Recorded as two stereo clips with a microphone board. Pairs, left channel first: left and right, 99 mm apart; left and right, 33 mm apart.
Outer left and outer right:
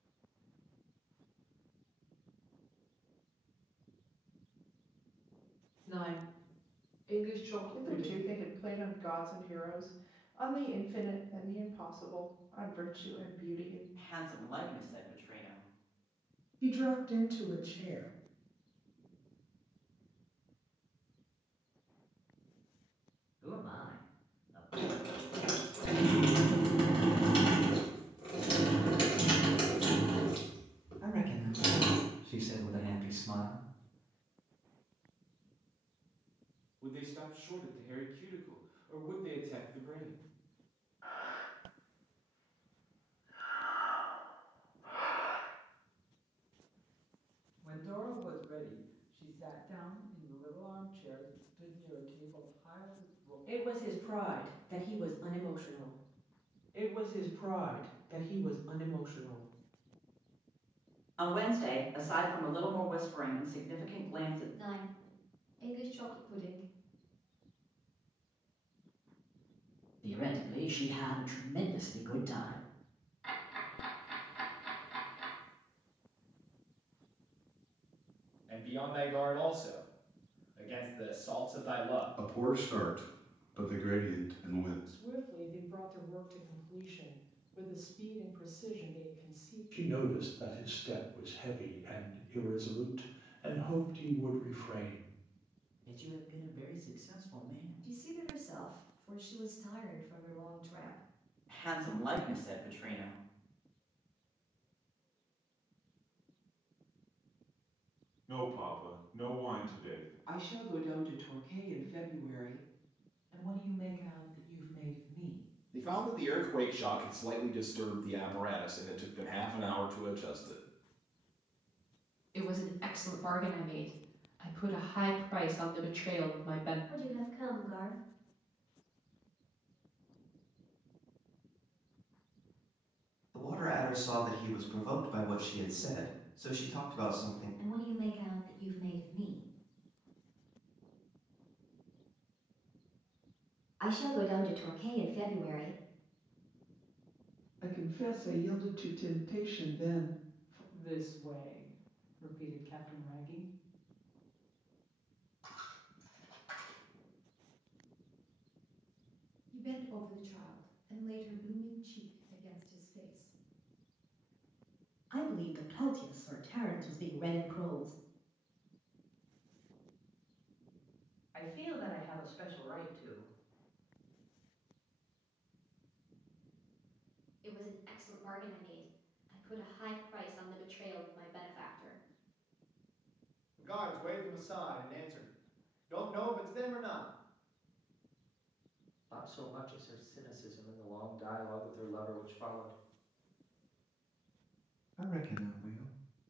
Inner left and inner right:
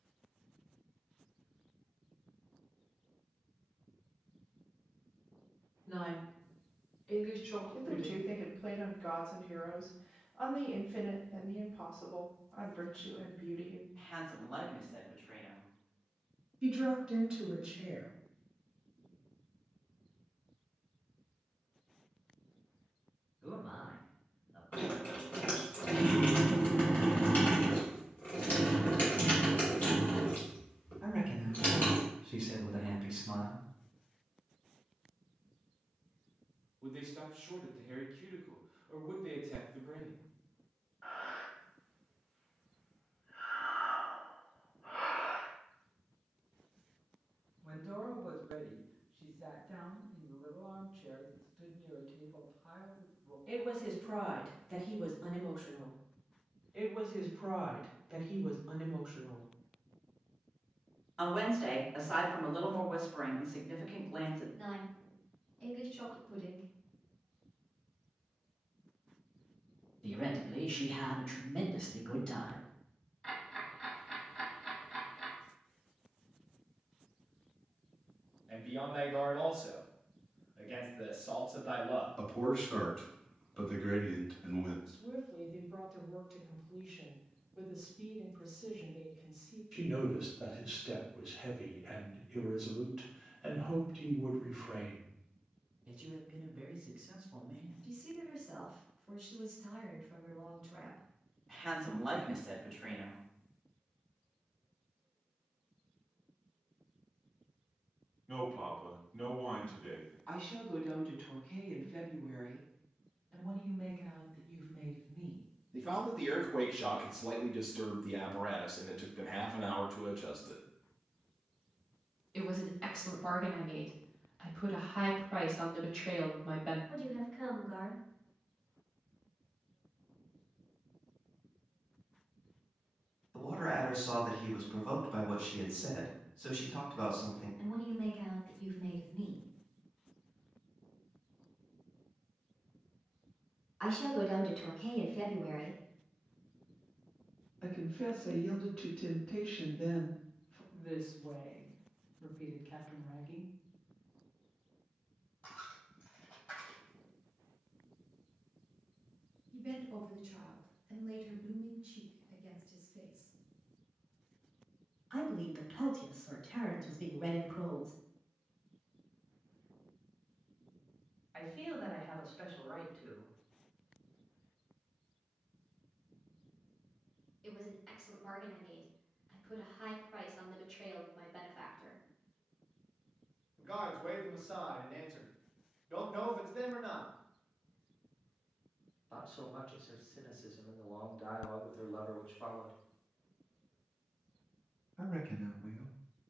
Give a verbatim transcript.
What would you think it played on Gods and Heroes, on the infinite and the impossible, on virtue and beauty? He dropped into a chair. I reckon her, she said with a happy smile. It was his pride that he was unemotional. It was his pride that he was unemotional. On Wednesday, aside from a little more whispering and significant glances. Nine. English chocolate pudding. Theoretically, she had a tremendously good time. And be on thy guard also, against the assaults of thy love. A poor start, but the gradient and win. Swiftly they brought their work to completion, with a speed and precision they had conceived. She noticed that his step was heavy and irresolute, and hoped he would refrain. That you have been a very successful man. She seated herself, for she was tired from her long tramp. Handsome likeness, said Petrino. No, Papa, no wine today. I shall go down to Torquay in February. And what do you make out that you've made of me? They found that the earthquake shock had slightly disturbed the apparatus, and it took them half an hour to adjust it. It was an excellent bargain I made. I put a high price on the betrayal of my Ben. Would you have come, Garth? The Water Adder saw that he was provoked by what she had said, so she talked about something. And what do you make out that you've made of me? I shall go down to Torquay in February. I confess I yielded to temptation then. This way, repeated Captain Raggy. He bent over the child and laid her blooming cheek against his face. I believe that Plautius, or Terence, was being read in prose. I feel that I have a special right to. It was an excellent bargain I made. I put a high price on the betrayal of my benefactor. The guards waved them aside and answered, "Don't know if it's them or not." Not so much as her cynicism in the long dialogue with her lover which followed. I reckon I will.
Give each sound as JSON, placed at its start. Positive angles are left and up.
{"t": 5.9, "sound": "a woman speaking", "side_deg": 30, "distance_m": 1.9}
{"t": 7.7, "sound": "a woman speaking", "side_deg": 25, "distance_m": 1.4}
{"t": 13.9, "sound": "a woman speaking", "side_deg": 25, "distance_m": 1.6}
{"t": 16.6, "sound": "a woman speaking", "side_deg": -15, "distance_m": 1.2}
{"t": 23.4, "sound": "a man speaking", "side_deg": 15, "distance_m": 1.3}
{"t": 24.7, "sound": "dripping", "side_deg": 60, "distance_m": 1.4}
{"t": 31.0, "sound": "a man speaking", "side_deg": -25, "distance_m": 1.0}
{"t": 36.8, "sound": "a man speaking", "side_deg": -15, "distance_m": 1.0}
{"t": 41.0, "sound": "breathing", "side_deg": 30, "distance_m": 0.8}
{"t": 47.6, "sound": "a man speaking", "side_deg": 0, "distance_m": 1.4}
{"t": 53.5, "sound": "a woman speaking", "side_deg": 15, "distance_m": 1.0}
{"t": 56.7, "sound": "a woman speaking", "side_deg": -20, "distance_m": 1.0}
{"t": 61.2, "sound": "a woman speaking", "side_deg": 15, "distance_m": 1.4}
{"t": 64.5, "sound": "a woman speaking", "side_deg": 35, "distance_m": 1.7}
{"t": 70.0, "sound": "a man speaking", "side_deg": 20, "distance_m": 1.1}
{"t": 73.2, "sound": "ticking", "side_deg": 5, "distance_m": 0.9}
{"t": 78.5, "sound": "a man speaking", "side_deg": 0, "distance_m": 1.8}
{"t": 82.2, "sound": "a man speaking", "side_deg": 15, "distance_m": 1.0}
{"t": 84.9, "sound": "a woman speaking", "side_deg": 0, "distance_m": 1.0}
{"t": 89.7, "sound": "a man speaking", "side_deg": 5, "distance_m": 1.3}
{"t": 95.8, "sound": "a man speaking", "side_deg": -25, "distance_m": 1.0}
{"t": 97.8, "sound": "a woman speaking", "side_deg": 5, "distance_m": 1.1}
{"t": 101.5, "sound": "a woman speaking", "side_deg": 10, "distance_m": 0.9}
{"t": 108.3, "sound": "a man speaking", "side_deg": 40, "distance_m": 2.0}
{"t": 110.3, "sound": "a woman speaking", "side_deg": 45, "distance_m": 1.6}
{"t": 113.3, "sound": "a woman speaking", "side_deg": 20, "distance_m": 1.4}
{"t": 115.7, "sound": "a man speaking", "side_deg": 5, "distance_m": 1.7}
{"t": 122.3, "sound": "a woman speaking", "side_deg": 15, "distance_m": 1.4}
{"t": 126.9, "sound": "a woman speaking", "side_deg": 35, "distance_m": 2.0}
{"t": 133.3, "sound": "a man speaking", "side_deg": 40, "distance_m": 1.9}
{"t": 137.6, "sound": "a woman speaking", "side_deg": 40, "distance_m": 1.2}
{"t": 143.8, "sound": "a woman speaking", "side_deg": 15, "distance_m": 1.5}
{"t": 147.6, "sound": "a woman speaking", "side_deg": 25, "distance_m": 1.1}
{"t": 150.7, "sound": "a woman speaking", "side_deg": 35, "distance_m": 1.2}
{"t": 155.4, "sound": "a dropped coin", "side_deg": 55, "distance_m": 1.9}
{"t": 159.5, "sound": "a woman speaking", "side_deg": -25, "distance_m": 1.3}
{"t": 165.1, "sound": "a woman speaking", "side_deg": 15, "distance_m": 1.0}
{"t": 171.3, "sound": "a man speaking", "side_deg": 20, "distance_m": 1.1}
{"t": 177.4, "sound": "a woman speaking", "side_deg": 10, "distance_m": 1.5}
{"t": 183.6, "sound": "a man speaking", "side_deg": 0, "distance_m": 1.0}
{"t": 189.1, "sound": "a man speaking", "side_deg": 35, "distance_m": 1.5}
{"t": 195.0, "sound": "a man speaking", "side_deg": 20, "distance_m": 1.1}